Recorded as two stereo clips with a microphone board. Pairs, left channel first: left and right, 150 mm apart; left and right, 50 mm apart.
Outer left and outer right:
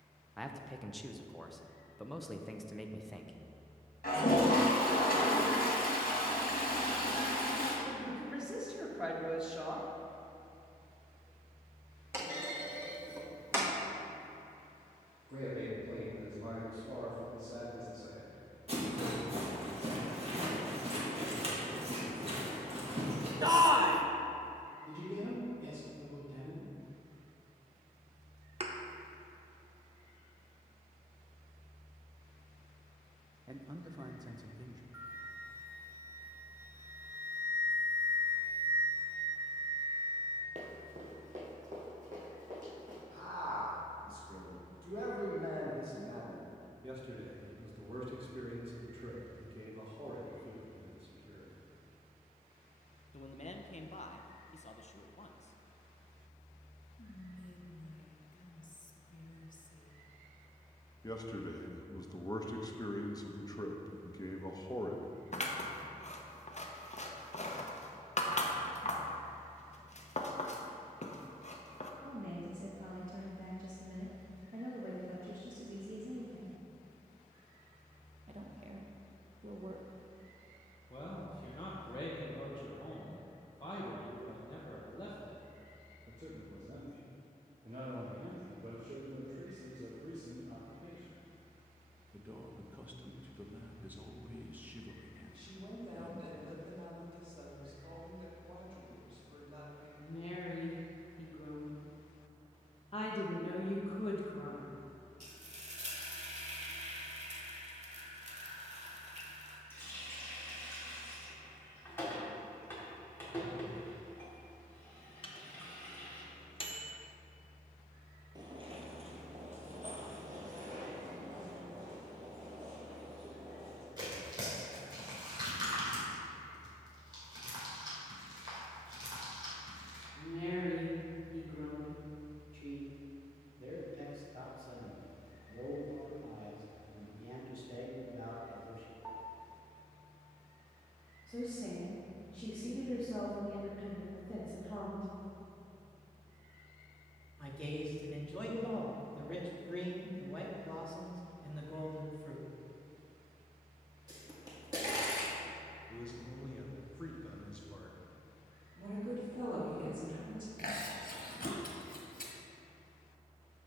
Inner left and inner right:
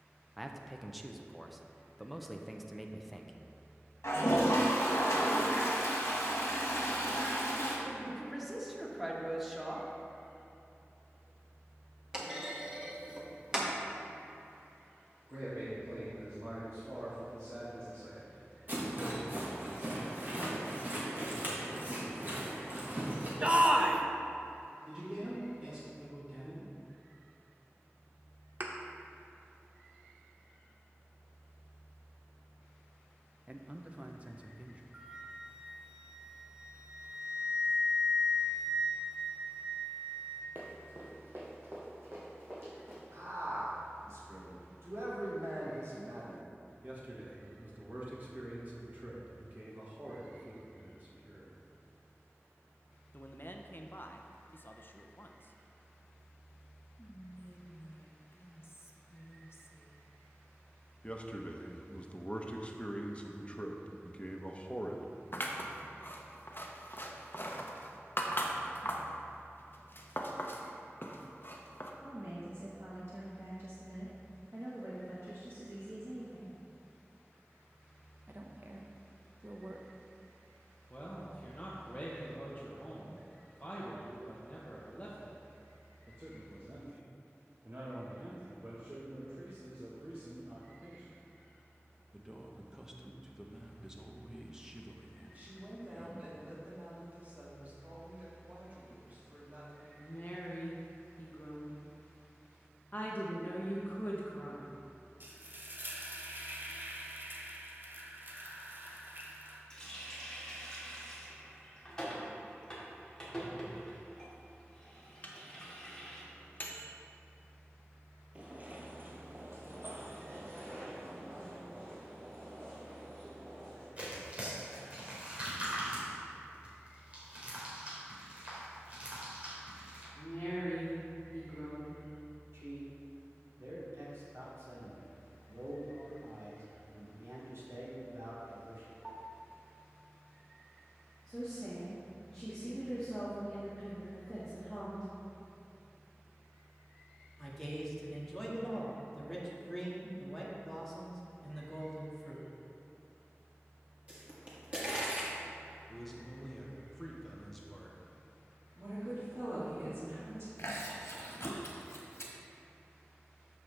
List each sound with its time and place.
0.4 s a man speaking: centre (ahead or behind), 0.5 m
4.0 s a toilet flushing: 80° left, 1.6 m
7.9 s a woman speaking: 5° right (ahead or behind), 1.3 m
12.1 s a clunk: 15° right (ahead or behind), 1.3 m
15.3 s a man speaking: 70° right (ahead or behind), 2.5 m
18.7 s a rattle: 40° right (ahead or behind), 1.7 m
23.4 s a shout: 25° right (ahead or behind), 0.7 m
24.9 s a man speaking: 20° right (ahead or behind), 1.9 m
28.6 s a thud: 45° right (ahead or behind), 0.8 m
33.5 s a man speaking: 25° right (ahead or behind), 0.6 m
34.9 s a flute: 15° right (ahead or behind), 0.5 m
40.5 s running footsteps: 50° right (ahead or behind), 1.7 m; by 43.0 s 60° right (ahead or behind), 4 m
43.1 s a man speaking: 80° right, 2.5 m
46.8 s a man speaking: 40° right (ahead or behind), 1.6 m
53.1 s a man speaking: 50° left (ahead or behind), 0.6 m
57.0 s whispering: 60° left (ahead or behind), 0.8 m
61.0 s a man speaking: 25° left (ahead or behind), 0.7 m
65.3 s scissors: 50° left (ahead or behind), 0.7 m
72.0 s a woman speaking: 60° right (ahead or behind), 1.2 m
78.3 s a woman speaking: 50° right (ahead or behind), 0.7 m
80.9 s a man speaking: 30° left (ahead or behind), 0.9 m
86.1 s a man speaking: 55° right (ahead or behind), 1.2 m
92.1 s a man speaking: 10° right (ahead or behind), 0.9 m
95.3 s a woman speaking: 35° right (ahead or behind), 2 m
100.0 s a woman speaking: 40° left (ahead or behind), 0.9 m
105.2 s frying: 50° right (ahead or behind), 1.1 m
109.7 s a running tap: 15° left (ahead or behind), 1.9 m
115.2 s a microwave: 35° left (ahead or behind), 0.9 m
118.3 s footsteps: 25° right (ahead or behind), 1.3 m; by 123.9 s 55° right (ahead or behind), 5 m
124.0 s tearing paper: 30° right (ahead or behind), 2.5 m
130.2 s a woman speaking: 45° left (ahead or behind), 2.5 m
132.5 s a man speaking: 70° right (ahead or behind), 2.5 m
139.0 s a piano: 20° right (ahead or behind), 1.2 m
141.3 s a woman speaking: 10° left (ahead or behind), 1.7 m
147.4 s a man speaking: 5° left (ahead or behind), 1.8 m
154.1 s a pop: 25° right (ahead or behind), 1.8 m
155.9 s a man speaking: 5° left (ahead or behind), 1.0 m
158.8 s a woman speaking: 65° right (ahead or behind), 2.5 m
160.6 s chewing: 70° left (ahead or behind), 1.3 m